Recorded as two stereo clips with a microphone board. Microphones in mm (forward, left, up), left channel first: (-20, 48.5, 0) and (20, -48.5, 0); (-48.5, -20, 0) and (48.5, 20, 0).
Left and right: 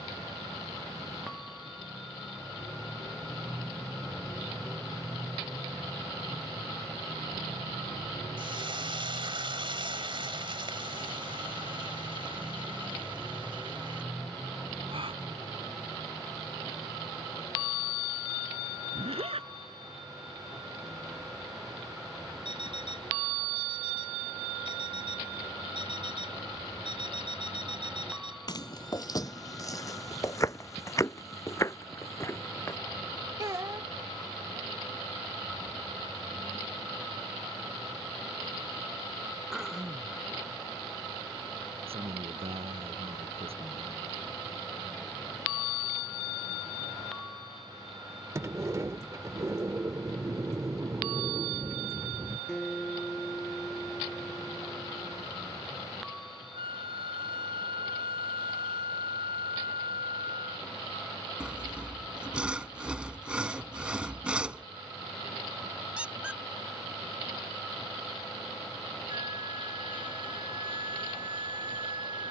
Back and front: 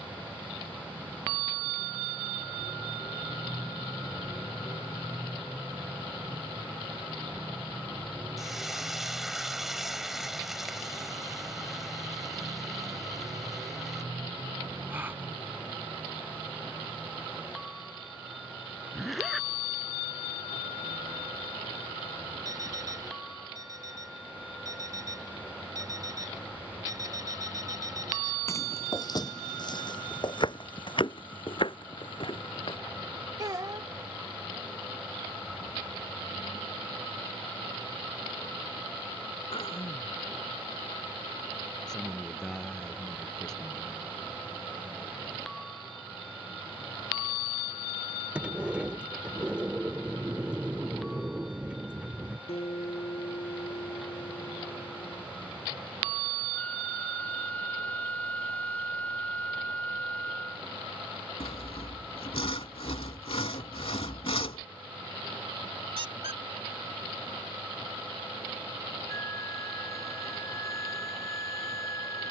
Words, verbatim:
Someone will die. Merry Christmas.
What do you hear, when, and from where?
8.4 s frying: 65° right
14.9 s a gasp: 50° right
18.9 s a zipper: 70° right
22.4 s an alarm clock: 30° right
28.5 s footsteps: 150° left; by 32.8 s 175° left
33.4 s a child speaking: 20° right
39.5 s throat clearing: 150° right
41.9 s a man speaking: 75° right
48.4 s a sliding door: 45° right
52.5 s a guitar: 165° right
56.5 s a flute: 85° right
61.4 s sawing: 145° right
66.0 s a squeak: 10° left
69.1 s a flute: 100° right